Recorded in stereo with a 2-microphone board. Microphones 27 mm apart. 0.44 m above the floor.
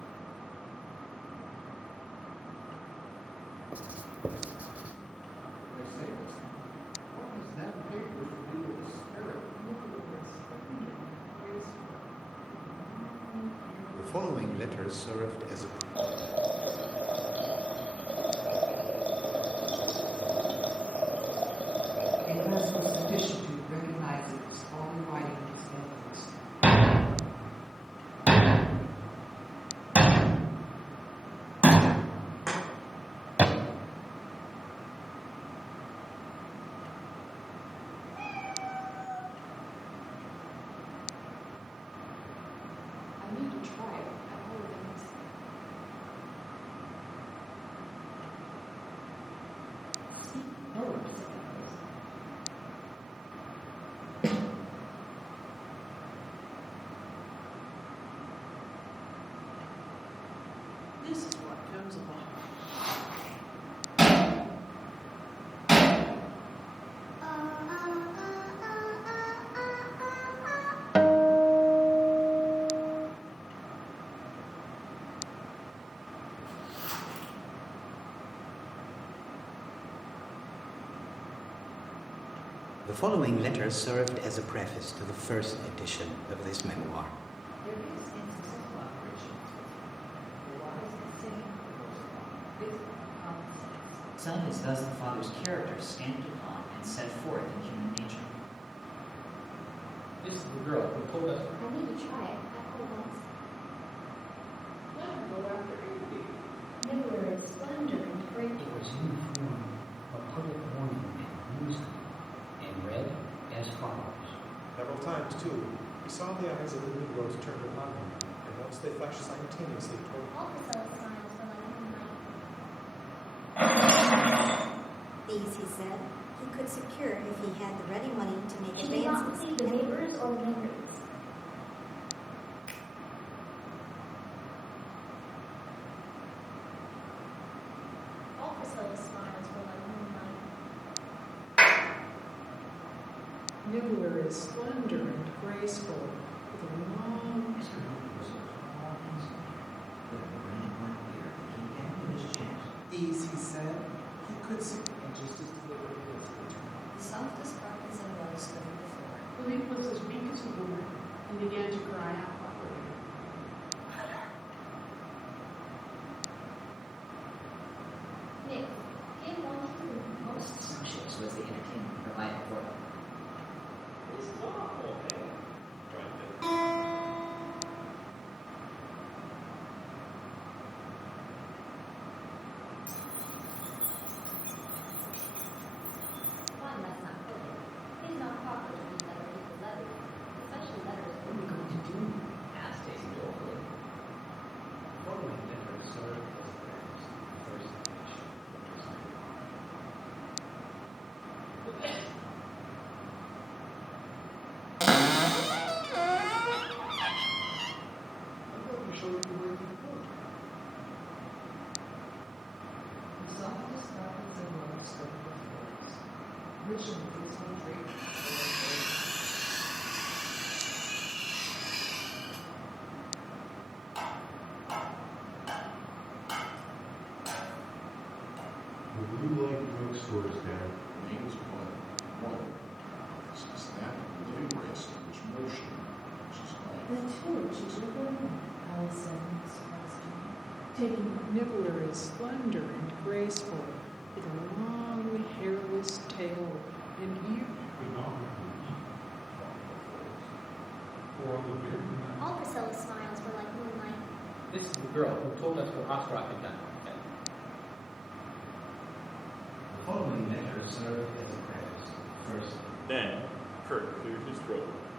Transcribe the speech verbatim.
The following letters served as a it was sufficient to recognize it as all the writing of his letters. I need to try it. This is what comes along. The following letter served as a preface to the first edition of this memoir. There is incidental operations. Son is thus the Father's character stamped upon and set forth in human nature. This is the girl who told us. I need to try it. I told once. Let her go after Andy. Never is splendor and great. It was in the form of public warning and news and read as follows. Several times, too, we saw the eyes of the Negroes turned upon him, and once they flashed simultaneously toward him. These, he said, he could secure if he had the ready money to make advances. Did he not see the neighbors or the neighbors? All Priscilla's smiles were like moonlight. Nibbler is slender and graceful, with a long These, he said, he could see. The softest carpets and rugs never before. Philippe was as weak as a woman and began to cry out loudly. Nick, he wanted to most sumptuous was the entertainment provided for them. This is awful, man. Would you like drugstores, Dad? Names one. One. This is that living breast which motion, which is life. The two which is living, Allison suggested. Taking Nibbler is slender and graceful, with a long, hairless tail and ears. All Priscilla's smiles were like moonlight. This is the girl who told us what Osrock had done. The following letter served as a preface. First. Then, Kurt cleared his throat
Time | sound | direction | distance
3.7 | writing | 70° right (ahead or behind) | 0.5 m
5.7 | a man speaking | 70° left (ahead or behind) | 3 m
9.6 | a woman speaking | 65° left (ahead or behind) | 3 m
13.9 | a man speaking | 5° right (ahead or behind) | 0.8 m
15.9 | boiling | 55° right (ahead or behind) | 1.0 m
22.3 | a woman speaking | 55° left (ahead or behind) | 3.5 m
26.6 | a thud | 65° right (ahead or behind) | 0.6 m
32.5 | chopping | 20° left (ahead or behind) | 5 m
38.1 | a cat meowing | 25° left (ahead or behind) | 4.5 m
43.2 | a woman speaking | 25° right (ahead or behind) | 1.6 m
50.1 | a woman speaking | 50° right (ahead or behind) | 2.5 m
54.2 | a snare drum | 25° left (ahead or behind) | 1.6 m
61.0 | a woman speaking | 15° right (ahead or behind) | 1.6 m
62.4 | a zipper | 40° left (ahead or behind) | 4 m
64.0 | hammering | 15° left (ahead or behind) | 3.5 m
67.2 | singing | 30° right (ahead or behind) | 1.5 m
71.0 | a guitar | 35° right (ahead or behind) | 0.5 m
76.5 | a zipper | 10° left (ahead or behind) | 2.5 m
82.8 | a man speaking | 20° right (ahead or behind) | 0.8 m
87.6 | a man speaking | 35° left (ahead or behind) | 4.5 m
94.2 | a man speaking | centre (ahead or behind) | 2.5 m
100.2 | a man speaking | 45° left (ahead or behind) | 2.0 m
101.6 | a woman speaking | 10° left (ahead or behind) | 4 m
105.0 | a woman speaking | 55° left (ahead or behind) | 2 m
106.8 | a woman speaking | 50° left (ahead or behind) | 2.5 m
108.6 | a man speaking | 55° right (ahead or behind) | 1.8 m
114.8 | a man speaking | centre (ahead or behind) | 1.6 m
120.3 | a woman speaking | 30° left (ahead or behind) | 2.5 m
123.6 | a rattle | 65° left (ahead or behind) | 1.6 m
125.3 | a woman speaking | 15° left (ahead or behind) | 1.2 m
128.7 | a woman speaking | 60° left (ahead or behind) | 1.8 m
132.7 | a finger snap | 40° left (ahead or behind) | 1.1 m
138.4 | a woman speaking | 25° left (ahead or behind) | 2.5 m
141.6 | a clap | 50° left (ahead or behind) | 1.1 m
143.6 | a woman speaking | 5° right (ahead or behind) | 1.8 m
147.5 | a man speaking | 10° right (ahead or behind) | 4.5 m
152.9 | a woman speaking | 15° left (ahead or behind) | 2.5 m
155.0 | a man speaking | 45° left (ahead or behind) | 1.1 m
156.9 | a woman speaking | 5° left (ahead or behind) | 2.5 m
159.4 | a woman speaking | 45° left (ahead or behind) | 2.5 m
162.4 | a man speaking | 15° left (ahead or behind) | 3.5 m
163.9 | a splash | 60° left (ahead or behind) | 4.5 m
168.4 | a woman speaking | 30° right (ahead or behind) | 2.5 m
170.1 | a man speaking | 40° left (ahead or behind) | 4.5 m
174.1 | a man speaking | 30° right (ahead or behind) | 3 m
176.4 | a guitar | 15° right (ahead or behind) | 4 m
182.9 | keys jangling | 50° left (ahead or behind) | 5 m
186.5 | a woman speaking | 60° right (ahead or behind) | 3 m
191.2 | a man speaking | 30° left (ahead or behind) | 5 m
194.9 | a man speaking | 50° right (ahead or behind) | 1.7 m
201.7 | a sneeze | 50° left (ahead or behind) | 1.9 m
204.8 | a cupboard door | 5° left (ahead or behind) | 0.6 m
208.5 | a man speaking | 60° right (ahead or behind) | 1.5 m
213.2 | a woman speaking | 45° right (ahead or behind) | 2.5 m
217.9 | cutlery clinking | centre (ahead or behind) | 1.8 m
223.9 | tapping | 15° right (ahead or behind) | 4 m
228.9 | a man speaking | 50° right (ahead or behind) | 4 m
230.8 | a man speaking | 15° right (ahead or behind) | 2.5 m
236.9 | a woman speaking | 10° left (ahead or behind) | 5 m
241.3 | a woman speaking | 20° left (ahead or behind) | 0.8 m
247.6 | a man speaking | 10° right (ahead or behind) | 4 m
252.2 | a woman speaking | 20° right (ahead or behind) | 1.1 m
254.5 | a man speaking | 55° left (ahead or behind) | 1.8 m
259.7 | a man speaking | 70° left (ahead or behind) | 2.5 m
262.9 | a man speaking | centre (ahead or behind) | 1.0 m